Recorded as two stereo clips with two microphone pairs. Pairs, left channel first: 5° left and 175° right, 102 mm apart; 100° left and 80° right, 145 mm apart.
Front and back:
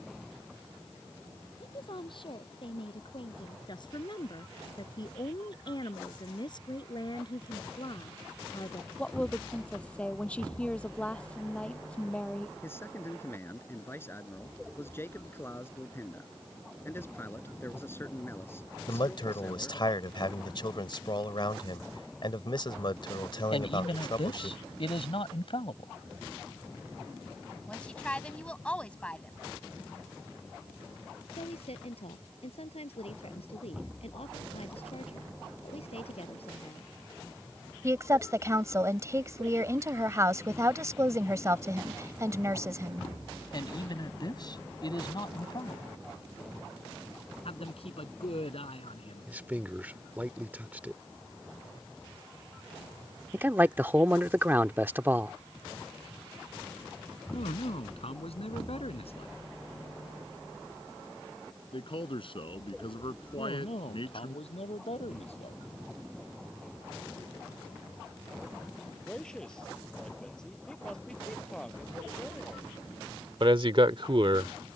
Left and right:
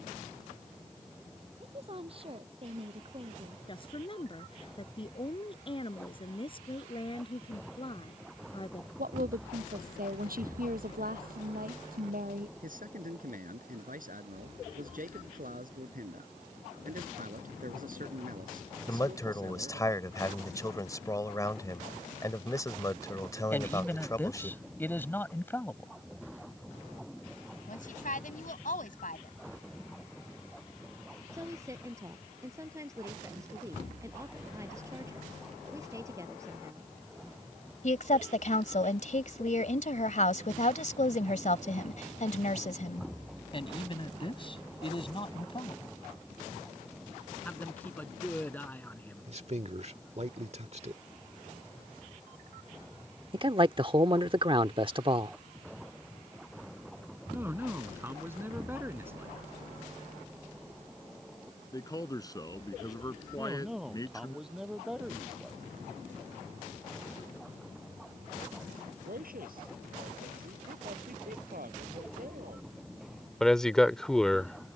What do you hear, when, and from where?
1.6 s a woman speaking: 35° right; by 3.6 s 30° right
3.7 s a woman speaking: 45° left
9.0 s a woman speaking: 75° right
12.6 s a man speaking: 65° right
18.9 s a man speaking: 35° left
23.5 s a man speaking: 25° left
27.7 s a woman speaking: 80° left
31.3 s a woman speaking: 10° right
37.8 s a woman speaking: 125° left
43.5 s a man speaking: 50° left
47.5 s a man speaking: 20° left
49.3 s a man speaking: 105° right
53.3 s a man speaking: 115° right
57.3 s a man speaking: 5° right
61.7 s a man speaking: 35° left
63.4 s a man speaking: 5° left
69.0 s a man speaking: 80° right
73.4 s a man speaking: 175° right